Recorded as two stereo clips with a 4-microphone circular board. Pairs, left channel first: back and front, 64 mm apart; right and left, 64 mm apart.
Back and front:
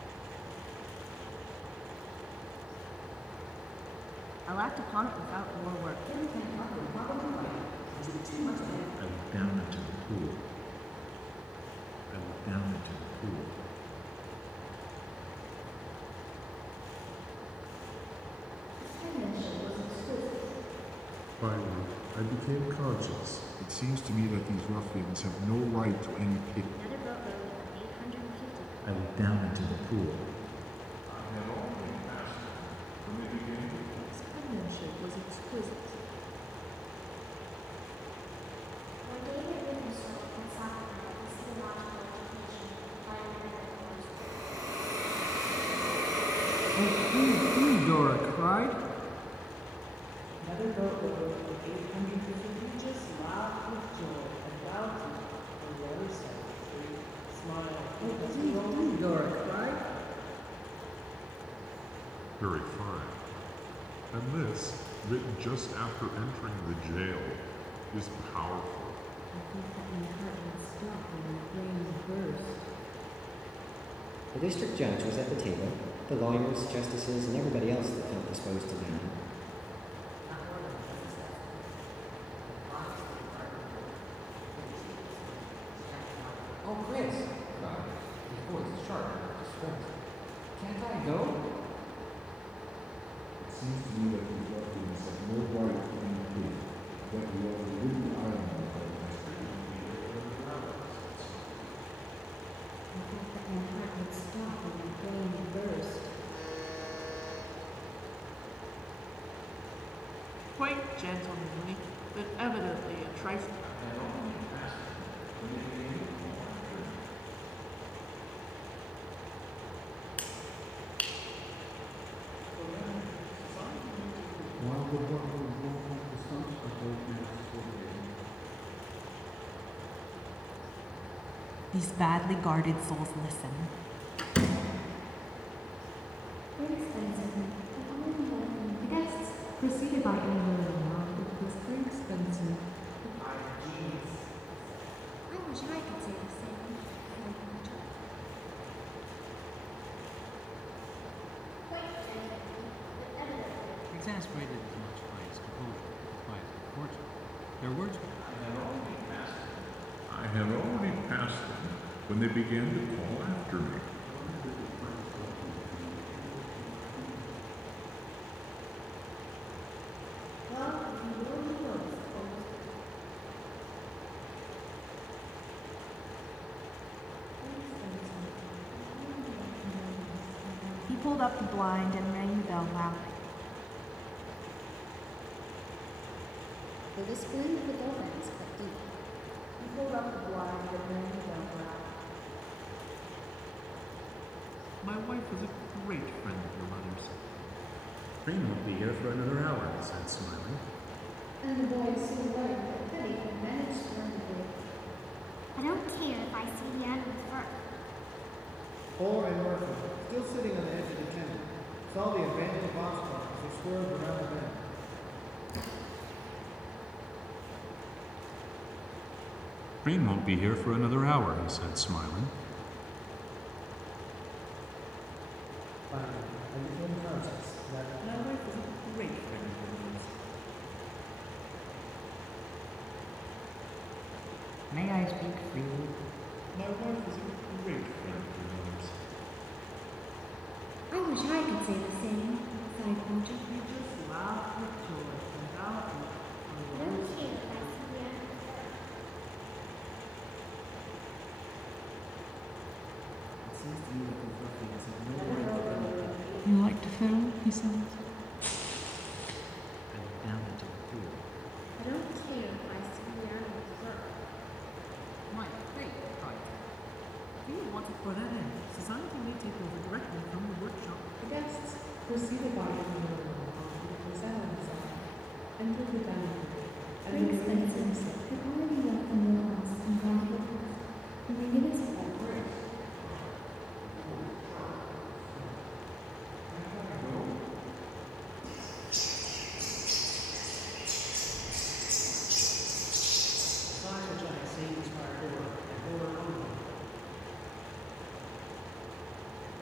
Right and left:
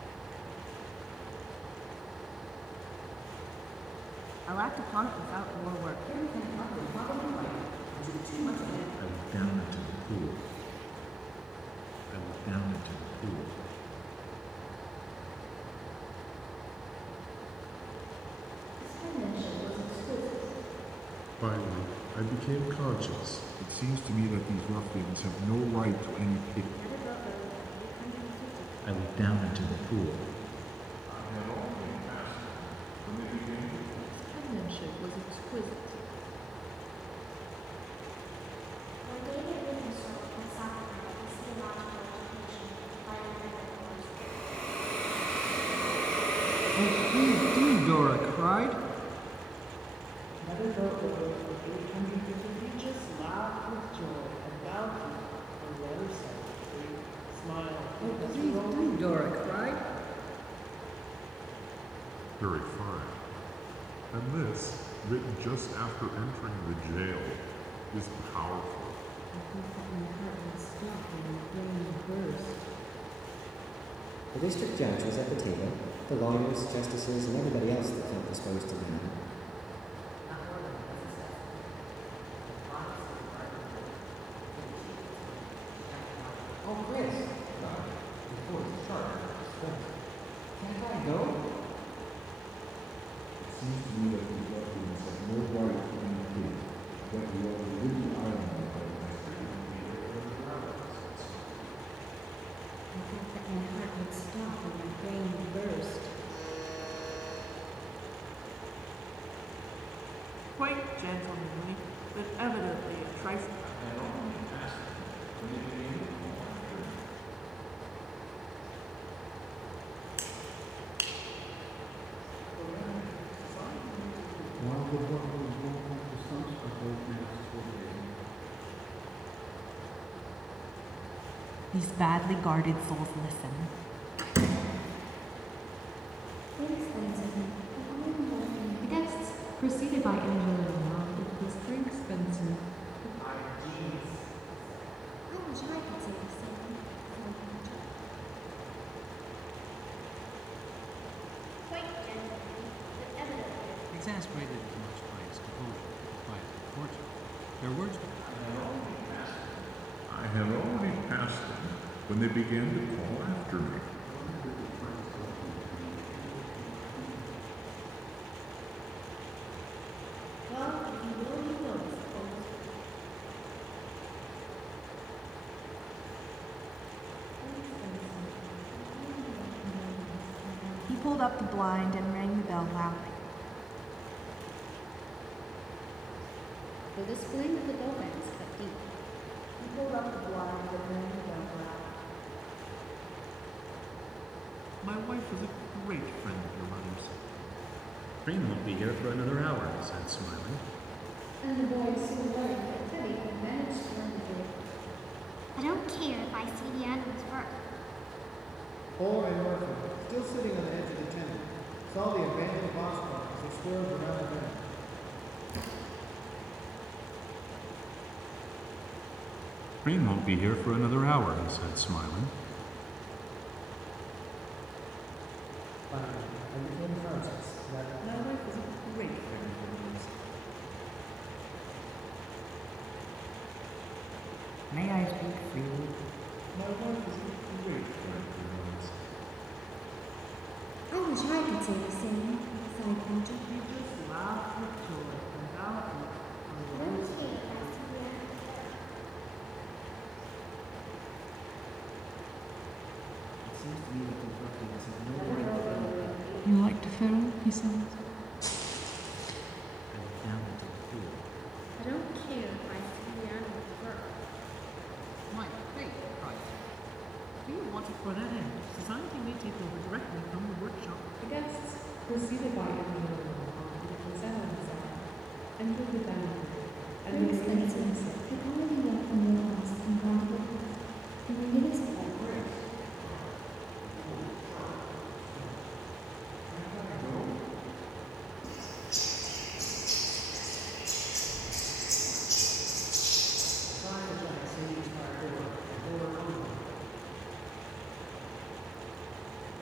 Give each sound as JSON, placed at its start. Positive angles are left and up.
{"t": 4.5, "sound": "a woman speaking", "azimuth_deg": 55, "distance_m": 1.2}
{"t": 6.0, "sound": "a man speaking", "azimuth_deg": -150, "distance_m": 7.5}
{"t": 9.0, "sound": "a man speaking", "azimuth_deg": -60, "distance_m": 2.5}
{"t": 12.1, "sound": "a man speaking", "azimuth_deg": -140, "distance_m": 2.0}
{"t": 18.8, "sound": "a woman speaking", "azimuth_deg": 25, "distance_m": 6.5}
{"t": 21.4, "sound": "a man speaking", "azimuth_deg": -15, "distance_m": 2.5}
{"t": 23.6, "sound": "a man speaking", "azimuth_deg": 60, "distance_m": 1.4}
{"t": 26.7, "sound": "a woman speaking", "azimuth_deg": -70, "distance_m": 2.5}
{"t": 28.8, "sound": "a man speaking", "azimuth_deg": -20, "distance_m": 1.9}
{"t": 31.1, "sound": "a man speaking", "azimuth_deg": 140, "distance_m": 5.5}
{"t": 34.1, "sound": "a woman speaking", "azimuth_deg": 25, "distance_m": 2.0}
{"t": 39.1, "sound": "a woman speaking", "azimuth_deg": 15, "distance_m": 7.5}
{"t": 44.2, "sound": "a hiss", "azimuth_deg": -15, "distance_m": 4.5}
{"t": 46.8, "sound": "a man speaking", "azimuth_deg": 165, "distance_m": 1.4}
{"t": 50.4, "sound": "a woman speaking", "azimuth_deg": 60, "distance_m": 5.5}
{"t": 52.6, "sound": "a woman speaking", "azimuth_deg": 160, "distance_m": 4.5}
{"t": 58.0, "sound": "a man speaking", "azimuth_deg": 5, "distance_m": 3.5}
{"t": 62.4, "sound": "a man speaking", "azimuth_deg": 70, "distance_m": 1.5}
{"t": 69.3, "sound": "a woman speaking", "azimuth_deg": -120, "distance_m": 2.5}
{"t": 74.3, "sound": "a man speaking", "azimuth_deg": -70, "distance_m": 3.5}
{"t": 80.2, "sound": "a man speaking", "azimuth_deg": 25, "distance_m": 9.5}
{"t": 86.6, "sound": "a man speaking", "azimuth_deg": -85, "distance_m": 6.0}
{"t": 93.4, "sound": "a man speaking", "azimuth_deg": -40, "distance_m": 4.0}
{"t": 99.2, "sound": "a man speaking", "azimuth_deg": 120, "distance_m": 8.0}
{"t": 102.9, "sound": "a woman speaking", "azimuth_deg": -175, "distance_m": 4.0}
{"t": 106.3, "sound": "a buzzer", "azimuth_deg": -115, "distance_m": 6.0}
{"t": 110.6, "sound": "a woman speaking", "azimuth_deg": 75, "distance_m": 1.6}
{"t": 113.6, "sound": "a man speaking", "azimuth_deg": -175, "distance_m": 5.5}
{"t": 120.2, "sound": "a finger snap", "azimuth_deg": 120, "distance_m": 1.9}
{"t": 122.6, "sound": "a man speaking", "azimuth_deg": -100, "distance_m": 6.5}
{"t": 124.6, "sound": "a man speaking", "azimuth_deg": -55, "distance_m": 3.0}
{"t": 126.1, "sound": "a man speaking", "azimuth_deg": 150, "distance_m": 3.0}
{"t": 131.7, "sound": "a woman speaking", "azimuth_deg": 70, "distance_m": 1.2}
{"t": 134.2, "sound": "a door slam", "azimuth_deg": 115, "distance_m": 1.9}
{"t": 136.6, "sound": "a woman speaking", "azimuth_deg": 60, "distance_m": 8.0}
{"t": 138.8, "sound": "a woman speaking", "azimuth_deg": 175, "distance_m": 1.9}
{"t": 141.7, "sound": "a woman speaking", "azimuth_deg": -15, "distance_m": 3.5}
{"t": 143.2, "sound": "a man speaking", "azimuth_deg": -60, "distance_m": 6.5}
{"t": 145.3, "sound": "a woman speaking", "azimuth_deg": 80, "distance_m": 3.0}
{"t": 151.7, "sound": "a woman speaking", "azimuth_deg": 165, "distance_m": 4.5}
{"t": 153.9, "sound": "a man speaking", "azimuth_deg": 145, "distance_m": 1.0}
{"t": 158.2, "sound": "a man speaking", "azimuth_deg": 75, "distance_m": 7.0}
{"t": 160.1, "sound": "a man speaking", "azimuth_deg": 55, "distance_m": 2.5}
{"t": 164.1, "sound": "a man speaking", "azimuth_deg": -35, "distance_m": 9.0}
{"t": 170.5, "sound": "a woman speaking", "azimuth_deg": 175, "distance_m": 5.0}
{"t": 177.4, "sound": "a woman speaking", "azimuth_deg": 25, "distance_m": 9.5}
{"t": 180.9, "sound": "a woman speaking", "azimuth_deg": -145, "distance_m": 1.2}
{"t": 187.0, "sound": "a woman speaking", "azimuth_deg": -20, "distance_m": 3.0}
{"t": 189.6, "sound": "a woman speaking", "azimuth_deg": -60, "distance_m": 7.5}
{"t": 194.8, "sound": "a man speaking", "azimuth_deg": 135, "distance_m": 1.7}
{"t": 198.3, "sound": "a man speaking", "azimuth_deg": 20, "distance_m": 2.5}
{"t": 201.4, "sound": "a woman speaking", "azimuth_deg": 45, "distance_m": 4.5}
{"t": 205.6, "sound": "a woman speaking", "azimuth_deg": 160, "distance_m": 1.8}
{"t": 209.0, "sound": "a man speaking", "azimuth_deg": -50, "distance_m": 4.0}
{"t": 215.5, "sound": "tearing paper", "azimuth_deg": 140, "distance_m": 3.5}
{"t": 219.8, "sound": "a man speaking", "azimuth_deg": -70, "distance_m": 1.1}
{"t": 225.9, "sound": "a man speaking", "azimuth_deg": 45, "distance_m": 5.0}
{"t": 228.0, "sound": "a man speaking", "azimuth_deg": -125, "distance_m": 3.0}
{"t": 234.7, "sound": "a man speaking", "azimuth_deg": -120, "distance_m": 1.9}
{"t": 236.5, "sound": "a man speaking", "azimuth_deg": 80, "distance_m": 4.5}
{"t": 240.9, "sound": "a woman speaking", "azimuth_deg": -65, "distance_m": 3.0}
{"t": 243.5, "sound": "a woman speaking", "azimuth_deg": 45, "distance_m": 2.0}
{"t": 246.7, "sound": "a woman speaking", "azimuth_deg": -55, "distance_m": 4.0}
{"t": 253.4, "sound": "a man speaking", "azimuth_deg": -150, "distance_m": 2.0}
{"t": 255.1, "sound": "a woman speaking", "azimuth_deg": 50, "distance_m": 9.5}
{"t": 256.4, "sound": "a woman speaking", "azimuth_deg": -135, "distance_m": 1.0}
{"t": 258.4, "sound": "footsteps", "azimuth_deg": -115, "distance_m": 4.0}
{"t": 259.9, "sound": "a man speaking", "azimuth_deg": -115, "distance_m": 2.0}
{"t": 261.8, "sound": "a woman speaking", "azimuth_deg": -155, "distance_m": 3.0}
{"t": 265.3, "sound": "a man speaking", "azimuth_deg": 150, "distance_m": 1.4}
{"t": 268.0, "sound": "a man speaking", "azimuth_deg": 155, "distance_m": 1.9}
{"t": 271.2, "sound": "a woman speaking", "azimuth_deg": -35, "distance_m": 4.5}
{"t": 277.1, "sound": "a woman speaking", "azimuth_deg": -120, "distance_m": 4.0}
{"t": 281.9, "sound": "a man speaking", "azimuth_deg": 45, "distance_m": 7.0}
{"t": 288.4, "sound": "a bird", "azimuth_deg": -55, "distance_m": 5.5}
{"t": 293.7, "sound": "a man speaking", "azimuth_deg": 90, "distance_m": 6.0}